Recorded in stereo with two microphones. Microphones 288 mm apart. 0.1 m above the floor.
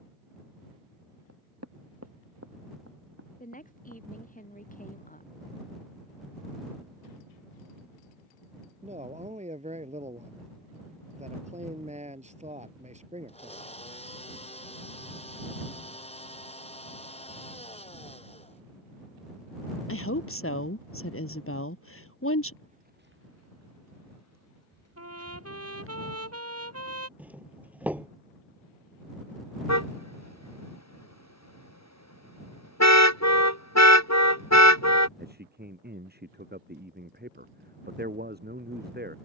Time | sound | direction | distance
1.3 | knocking | 65° right (ahead or behind) | ?
3.4 | a woman speaking | 30° left (ahead or behind) | ?
8.8 | a man speaking | 25° right (ahead or behind) | ?
13.3 | a blender | 25° left (ahead or behind) | ?
19.9 | a woman speaking | 55° left (ahead or behind) | ?
22.6 | footsteps | 25° right (ahead or behind) | ?
25.0 | a trumpet | 65° right (ahead or behind) | ?
27.2 | a doorbell | 5° right (ahead or behind) | ?
29.7 | a car horn | 75° left (ahead or behind) | ?
35.2 | a man speaking | 35° right (ahead or behind) | ?